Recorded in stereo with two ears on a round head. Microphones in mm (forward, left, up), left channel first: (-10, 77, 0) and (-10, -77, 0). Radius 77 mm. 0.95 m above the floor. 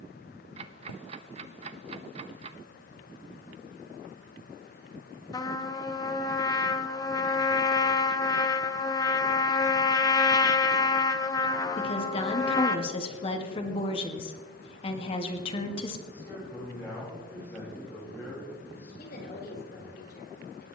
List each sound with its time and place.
0.6 s ticking: 35° right (ahead or behind), 0.7 m
5.3 s a trumpet: 20° left (ahead or behind), 1.0 m
11.8 s a woman speaking: 35° left (ahead or behind), 1.6 m
16.1 s a man speaking: 10° left (ahead or behind), 4 m
19.0 s a woman speaking: 65° left (ahead or behind), 4.5 m